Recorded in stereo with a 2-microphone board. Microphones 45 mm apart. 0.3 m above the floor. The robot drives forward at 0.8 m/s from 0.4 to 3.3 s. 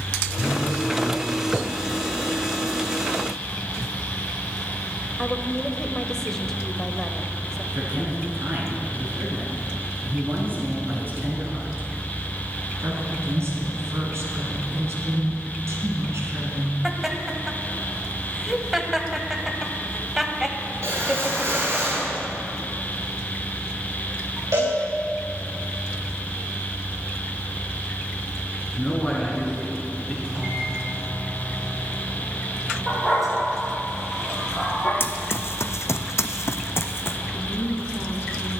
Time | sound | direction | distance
0.4 | a man speaking | 10° left (ahead or behind) | 2.5 m
5.2 | a woman speaking | 10° left (ahead or behind) | 1.0 m
7.7 | a man speaking | 50° right (ahead or behind) | 4.5 m
12.8 | a woman speaking | 70° right (ahead or behind) | 3 m
16.8 | laughter | 10° right (ahead or behind) | 1.5 m
20.8 | a whoosh | 75° right (ahead or behind) | 6.5 m
24.5 | a cowbell | 80° right | 6 m
28.7 | a man speaking | 10° left (ahead or behind) | 4 m
30.2 | a microwave | 20° right (ahead or behind) | 6 m
32.9 | a dog barking | 5° right (ahead or behind) | 5.5 m
35.0 | running footsteps | 55° left (ahead or behind) | 1.2 m
37.3 | a woman speaking | 65° left (ahead or behind) | 2.5 m